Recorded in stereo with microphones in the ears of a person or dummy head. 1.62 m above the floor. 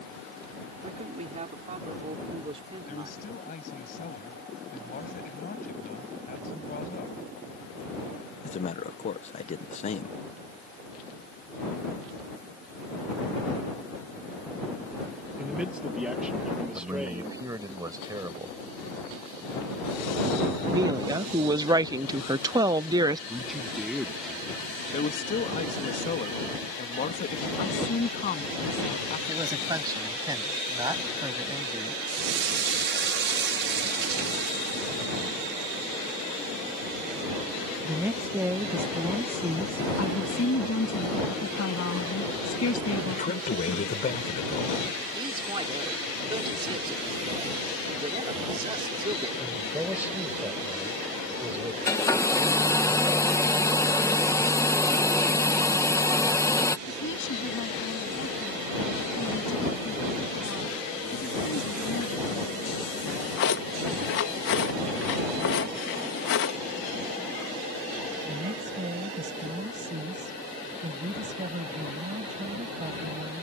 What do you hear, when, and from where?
0.8 s a man speaking: 35° right (ahead or behind); by 3.3 s 20° right (ahead or behind)
2.9 s a man speaking: 45° left (ahead or behind)
8.4 s a man speaking: 45° left (ahead or behind)
15.4 s a man speaking: 10° right (ahead or behind)
16.7 s a man speaking: 15° right (ahead or behind)
20.7 s a woman speaking: 25° right (ahead or behind)
23.3 s a man speaking: centre (ahead or behind)
24.9 s a man speaking: 45° left (ahead or behind)
27.6 s a woman speaking: 45° left (ahead or behind)
29.3 s a man speaking: 25° right (ahead or behind)
32.1 s frying: 75° right (ahead or behind)
37.8 s a woman speaking: 5° right (ahead or behind)
40.0 s a woman speaking: 85° left
43.1 s a man speaking: 45° left (ahead or behind)
45.1 s a man speaking: 35° right (ahead or behind)
49.4 s a man speaking: 15° right (ahead or behind)
51.9 s a hair dryer: 15° left (ahead or behind)
56.9 s a woman speaking: 70° left (ahead or behind)
62.9 s a drawer: 60° left (ahead or behind)
68.2 s a woman speaking: 30° right (ahead or behind)